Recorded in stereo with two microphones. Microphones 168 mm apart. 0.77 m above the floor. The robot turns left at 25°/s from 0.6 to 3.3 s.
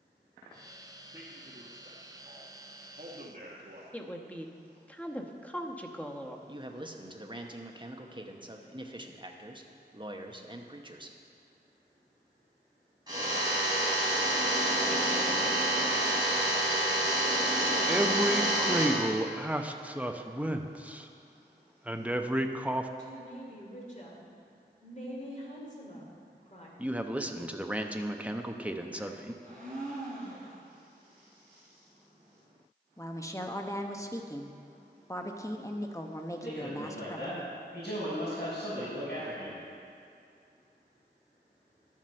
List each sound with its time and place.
1.1 s a man speaking: 15° right (ahead or behind), 1.1 m; by 3.8 s 55° right (ahead or behind), 1.1 m
3.9 s a woman speaking: 10° left (ahead or behind), 0.8 m
6.5 s a man speaking: 25° right (ahead or behind), 0.8 m
13.1 s a drill: 25° right (ahead or behind), 3.5 m
17.9 s a man speaking: 10° right (ahead or behind), 0.5 m
23.0 s a woman speaking: 40° left (ahead or behind), 2.5 m
26.8 s a man speaking: 10° right (ahead or behind), 0.6 m
29.4 s a blender: 5° left (ahead or behind), 3.5 m
33.0 s a woman speaking: 15° left (ahead or behind), 0.7 m
36.4 s a man speaking: 60° left (ahead or behind), 4 m